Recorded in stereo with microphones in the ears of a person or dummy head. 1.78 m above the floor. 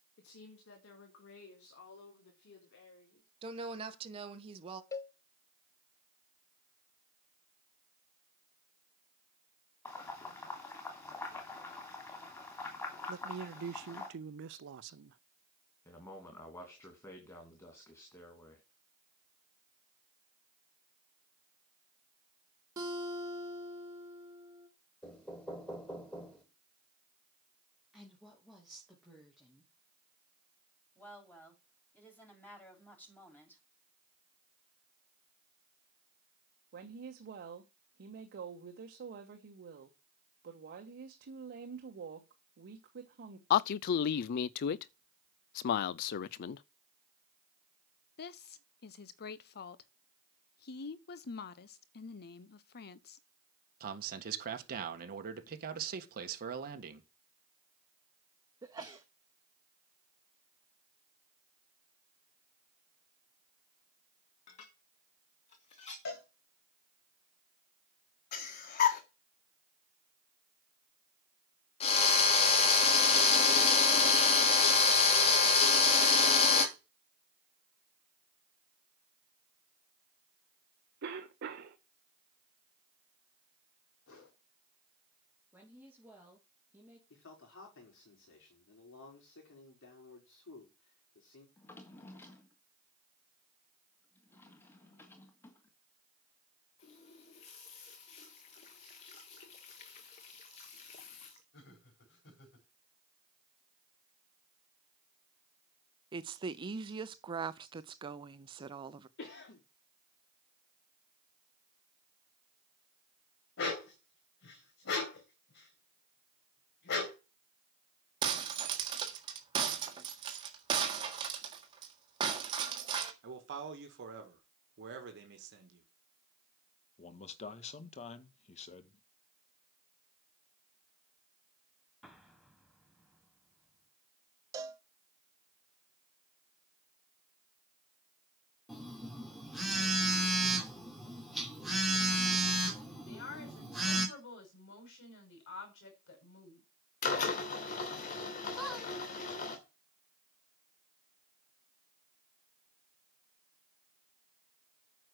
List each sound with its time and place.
0.2 s a woman speaking: 70° left (ahead or behind), 2 m; by 3.3 s 80° left, 4.5 m
3.4 s a woman speaking: 35° right (ahead or behind), 1.6 m
4.9 s a cowbell: 20° left (ahead or behind), 0.6 m
9.8 s boiling: 20° left (ahead or behind), 3 m
13.1 s a man speaking: 60° right (ahead or behind), 0.7 m
15.8 s a man speaking: 20° left (ahead or behind), 2.5 m
22.8 s a guitar: 15° right (ahead or behind), 1.4 m
25.0 s knocking: 5° left (ahead or behind), 5.5 m
27.9 s a woman speaking: 5° right (ahead or behind), 2.5 m
30.9 s a woman speaking: 10° left (ahead or behind), 5 m
36.7 s a woman speaking: 45° right (ahead or behind), 1.0 m
43.5 s a man speaking: 60° left (ahead or behind), 0.6 m
48.2 s a woman speaking: 60° left (ahead or behind), 1.1 m
53.8 s a man speaking: 55° right (ahead or behind), 1.5 m
58.6 s a sneeze: 15° right (ahead or behind), 0.8 m
64.5 s dishes clattering: 45° left (ahead or behind), 2 m
66.0 s a cowbell: 60° left (ahead or behind), 3.5 m
68.3 s breathing: 50° left (ahead or behind), 1.8 m
71.8 s a drill: 35° left (ahead or behind), 3.5 m
81.0 s a cough: 50° right (ahead or behind), 1.2 m
84.1 s a whoosh: 80° left, 5 m
85.5 s a woman speaking: 15° right (ahead or behind), 2.5 m
87.1 s a man speaking: 80° left, 5 m
91.6 s a drawer: 20° left (ahead or behind), 1.5 m
96.8 s a running tap: 35° left (ahead or behind), 1.2 m
101.5 s laughter: 75° left (ahead or behind), 5 m
106.1 s a woman speaking: 20° right (ahead or behind), 0.6 m
109.2 s a cough: 65° left (ahead or behind), 4.5 m
113.6 s a dog barking: 65° left (ahead or behind), 4 m
118.2 s breaking glass: 35° right (ahead or behind), 1.7 m
123.2 s a man speaking: 70° right (ahead or behind), 1.8 m
127.0 s a man speaking: 40° left (ahead or behind), 1.6 m
132.0 s an explosion: 5° left (ahead or behind), 1.8 m
134.5 s a cowbell: 20° right (ahead or behind), 0.6 m
138.7 s a phone buzzing: centre (ahead or behind), 2.5 m
143.1 s a woman speaking: 75° left (ahead or behind), 5.5 m
147.0 s a drill: 50° left (ahead or behind), 2.5 m
148.6 s a squeak: centre (ahead or behind), 4.5 m